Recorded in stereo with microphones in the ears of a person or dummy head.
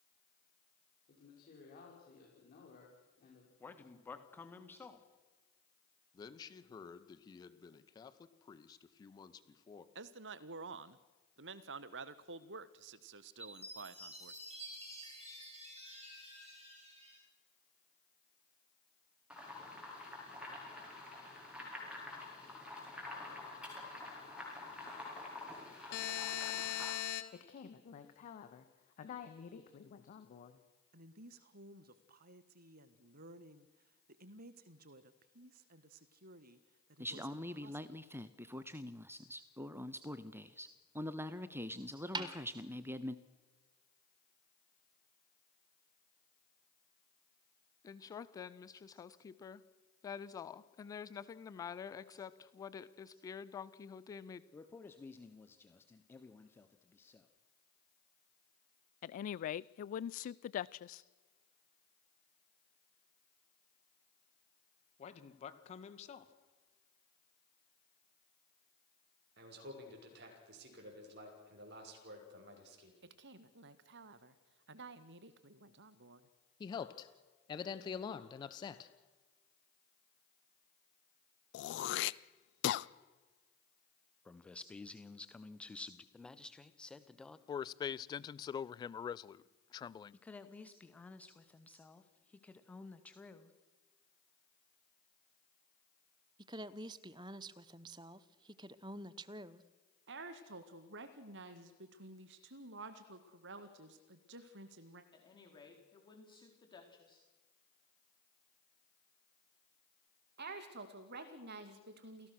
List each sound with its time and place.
1.1 s a man speaking: 50° left (ahead or behind), 6.5 m
3.6 s a man speaking: 15° left (ahead or behind), 2.5 m
6.1 s a man speaking: 20° left (ahead or behind), 1.7 m
9.9 s a man speaking: 70° right (ahead or behind), 1.3 m
13.4 s a chime: 35° right (ahead or behind), 4.5 m
19.3 s boiling: 5° right (ahead or behind), 7 m
25.9 s a buzzer: 65° left (ahead or behind), 2.0 m
27.3 s a woman speaking: 50° left (ahead or behind), 1.9 m
30.9 s a woman speaking: 50° right (ahead or behind), 1.4 m
37.0 s a man speaking: 15° right (ahead or behind), 0.6 m
42.1 s a snare drum: 25° right (ahead or behind), 1.6 m
47.8 s a woman speaking: 25° left (ahead or behind), 1.1 m
54.5 s a man speaking: 10° left (ahead or behind), 1.3 m
59.0 s a woman speaking: 45° left (ahead or behind), 0.6 m
65.0 s a man speaking: 40° left (ahead or behind), 2 m
69.4 s a man speaking: 65° right (ahead or behind), 6 m
73.0 s a woman speaking: 70° right (ahead or behind), 1.6 m
76.6 s a man speaking: 25° left (ahead or behind), 1.2 m
81.5 s throat clearing: 70° left (ahead or behind), 0.7 m
84.2 s a man speaking: 10° left (ahead or behind), 1.3 m
86.1 s a man speaking: 5° left (ahead or behind), 1.1 m
87.5 s a man speaking: 25° left (ahead or behind), 0.6 m
90.1 s a woman speaking: 10° left (ahead or behind), 2 m
96.4 s a woman speaking: 25° right (ahead or behind), 0.8 m
100.1 s a woman speaking: 70° right (ahead or behind), 1.7 m
105.1 s a woman speaking: 30° left (ahead or behind), 4.5 m
110.4 s a woman speaking: 60° right (ahead or behind), 2.5 m